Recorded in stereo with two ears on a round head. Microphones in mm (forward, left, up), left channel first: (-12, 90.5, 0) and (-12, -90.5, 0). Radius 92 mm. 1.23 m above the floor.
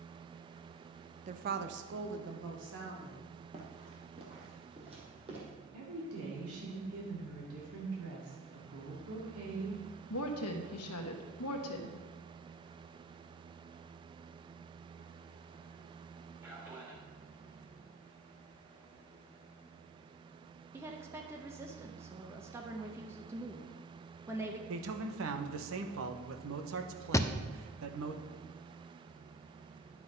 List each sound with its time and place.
1.3 s a woman speaking: 30° right (ahead or behind), 0.6 m; by 3.2 s 55° right (ahead or behind), 1.9 m
3.5 s running footsteps: 30° right (ahead or behind), 2 m; by 5.4 s 25° right (ahead or behind), 3 m
5.7 s a woman speaking: 80° right, 2.5 m
10.1 s a woman speaking: 85° left, 1.3 m
16.4 s a man speaking: 10° right (ahead or behind), 3.5 m
20.7 s a woman speaking: 10° right (ahead or behind), 0.8 m
24.7 s a man speaking: 70° right (ahead or behind), 1.1 m
27.1 s a thud: 15° left (ahead or behind), 0.5 m